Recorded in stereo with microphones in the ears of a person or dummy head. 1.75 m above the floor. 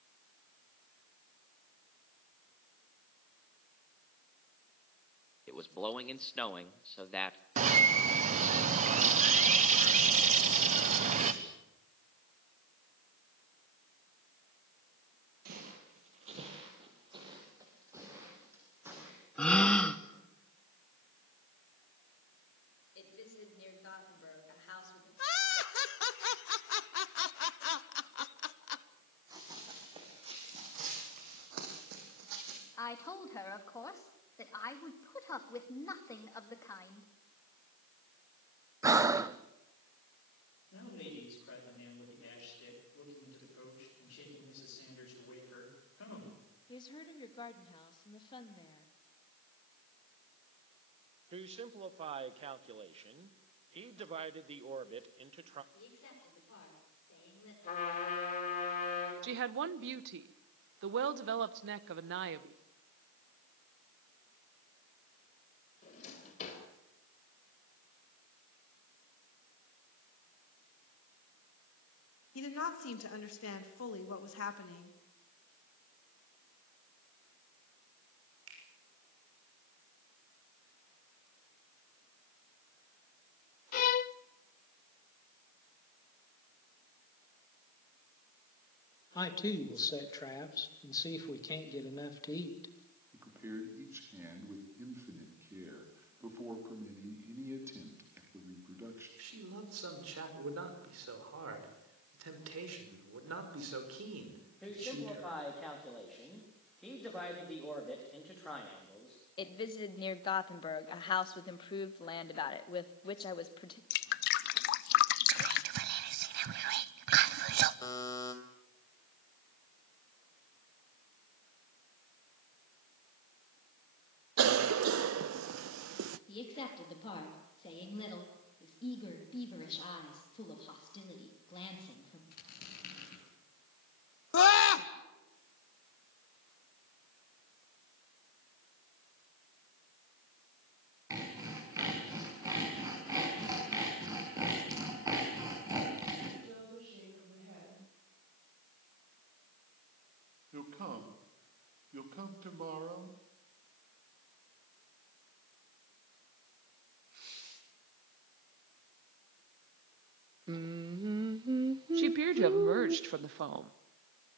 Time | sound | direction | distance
5.5 | a man speaking | 10° left (ahead or behind) | 0.9 m
7.6 | a bird | 40° right (ahead or behind) | 1.1 m
15.4 | footsteps | 50° right (ahead or behind) | 3.5 m
19.4 | a gasp | 10° left (ahead or behind) | 1.1 m
22.9 | a woman speaking | 75° left (ahead or behind) | 6.5 m
25.2 | laughter | 75° left (ahead or behind) | 1.0 m
29.3 | running footsteps | 20° right (ahead or behind) | 5 m
32.8 | a woman speaking | 15° left (ahead or behind) | 2.5 m
38.8 | breathing | 20° right (ahead or behind) | 0.6 m
40.7 | a man speaking | 85° left | 8.5 m
46.7 | a woman speaking | 25° left (ahead or behind) | 3 m
51.3 | a man speaking | 35° right (ahead or behind) | 1.3 m
55.7 | a woman speaking | 90° left | 8.5 m
57.6 | a trumpet | 40° left (ahead or behind) | 6 m
59.2 | a woman speaking | 60° right (ahead or behind) | 1.1 m
65.8 | a drawer | 45° left (ahead or behind) | 4 m
72.3 | a woman speaking | 75° left (ahead or behind) | 2.5 m
78.5 | a finger snap | 75° right (ahead or behind) | 7 m
83.7 | a violin | 50° left (ahead or behind) | 0.6 m
89.2 | a man speaking | 25° left (ahead or behind) | 3 m
93.1 | a man speaking | 15° right (ahead or behind) | 4 m
99.2 | a man speaking | 85° right | 5.5 m
104.6 | a man speaking | centre (ahead or behind) | 4 m
109.4 | a woman speaking | 25° left (ahead or behind) | 1.3 m
113.9 | dripping | 55° left (ahead or behind) | 0.6 m
115.3 | whispering | 60° right (ahead or behind) | 0.8 m
117.8 | a buzzer | 20° left (ahead or behind) | 2.5 m
124.4 | a cough | 85° right | 0.7 m
126.3 | a woman speaking | 30° left (ahead or behind) | 3.5 m
132.3 | a squeak | 55° left (ahead or behind) | 8 m
134.3 | a scream | 70° left (ahead or behind) | 0.9 m
141.1 | sawing | 20° right (ahead or behind) | 6 m
146.4 | a woman speaking | 75° right (ahead or behind) | 9 m
150.5 | a man speaking | 45° right (ahead or behind) | 3 m
157.1 | tearing paper | 55° right (ahead or behind) | 7.5 m
160.5 | singing | 25° right (ahead or behind) | 0.8 m
162.0 | a woman speaking | 65° right (ahead or behind) | 0.6 m